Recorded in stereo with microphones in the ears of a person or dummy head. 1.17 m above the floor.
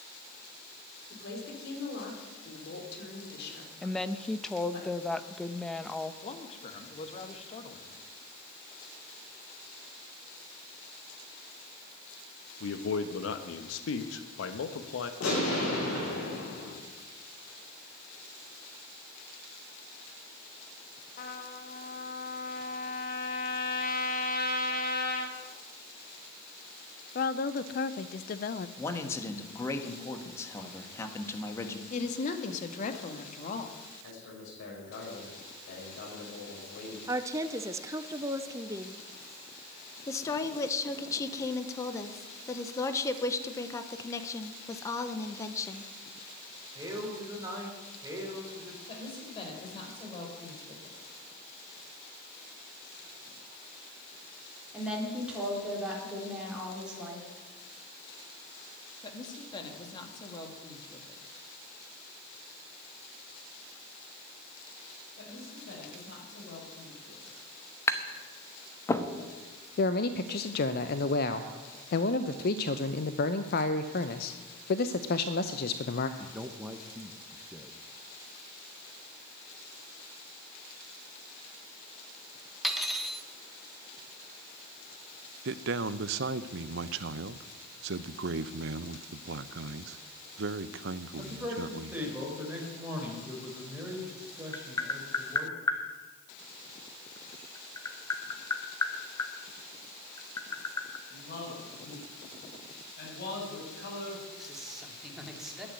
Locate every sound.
1.1 s a woman speaking: 65° left (ahead or behind), 4.5 m
3.8 s a woman speaking: 5° left (ahead or behind), 0.7 m
6.2 s a man speaking: 35° left (ahead or behind), 1.9 m
12.6 s a man speaking: 85° left, 1.1 m
15.2 s an explosion: 75° left (ahead or behind), 5 m
21.2 s a trumpet: 45° left (ahead or behind), 1.5 m
27.1 s a woman speaking: 50° left (ahead or behind), 0.6 m
28.8 s a man speaking: 20° left (ahead or behind), 1.5 m
31.9 s a woman speaking: 50° left (ahead or behind), 1.6 m
34.0 s a man speaking: 85° left, 5 m
37.1 s a woman speaking: 15° right (ahead or behind), 0.7 m
40.1 s a woman speaking: 20° left (ahead or behind), 1.0 m
46.8 s a man speaking: 20° right (ahead or behind), 4 m
48.9 s a woman speaking: 35° left (ahead or behind), 5 m
54.7 s a woman speaking: centre (ahead or behind), 4 m
59.0 s a woman speaking: 25° left (ahead or behind), 2.5 m
65.2 s a woman speaking: 85° left, 5 m
67.9 s tapping: 15° left (ahead or behind), 1.1 m
69.8 s a man speaking: 60° left (ahead or behind), 0.6 m
76.2 s a man speaking: 10° right (ahead or behind), 0.9 m
82.6 s cutlery clinking: centre (ahead or behind), 1.3 m
85.5 s a man speaking: 65° right (ahead or behind), 0.6 m
91.2 s a man speaking: 10° right (ahead or behind), 4.5 m
94.5 s tapping: 20° left (ahead or behind), 1.4 m
101.1 s a man speaking: 65° left (ahead or behind), 7.5 m
104.4 s a man speaking: centre (ahead or behind), 2.5 m